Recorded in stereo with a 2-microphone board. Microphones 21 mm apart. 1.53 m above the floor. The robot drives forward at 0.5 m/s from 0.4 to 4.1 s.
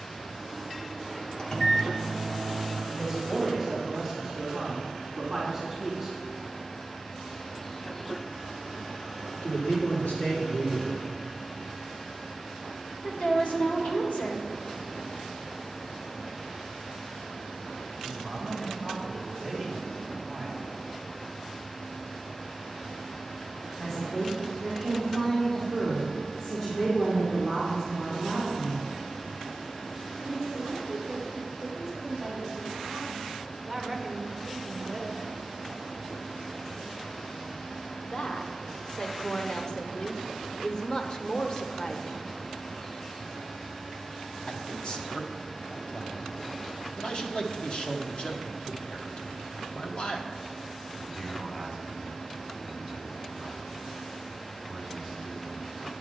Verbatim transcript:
It's important to let the lessons build on for five to six weeks. Do the people in the state agree with you? But there was no answer. Mama and Papa were waiting. Why? I suppose they're confined to her. Such a big one that the law has not allowed them. And it's likely that the physical evidence that recommendation would. That, said Cornell simply, is much more surprising. I think so. But I should like to be shown a gentleman good character. My wife. You don't have to.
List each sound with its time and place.
1.4 s a microwave: 35° left (ahead or behind), 0.9 m; by 2.9 s 20° left (ahead or behind), 1.4 m
3.0 s a man speaking: 10° right (ahead or behind), 2.5 m; by 6.2 s 5° right (ahead or behind), 3 m
9.4 s a man speaking: 65° left (ahead or behind), 3.5 m
13.0 s a woman speaking: 80° left, 1.6 m
18.0 s a man speaking: 10° left (ahead or behind), 3.5 m
23.8 s a woman speaking: 25° left (ahead or behind), 1.9 m
30.2 s a woman speaking: 5° left (ahead or behind), 2.5 m
33.6 s a woman speaking: 5° left (ahead or behind), 1.2 m
38.0 s a woman speaking: 35° left (ahead or behind), 0.8 m
44.5 s a man speaking: 45° left (ahead or behind), 1.0 m
51.0 s a man speaking: 80° left, 3 m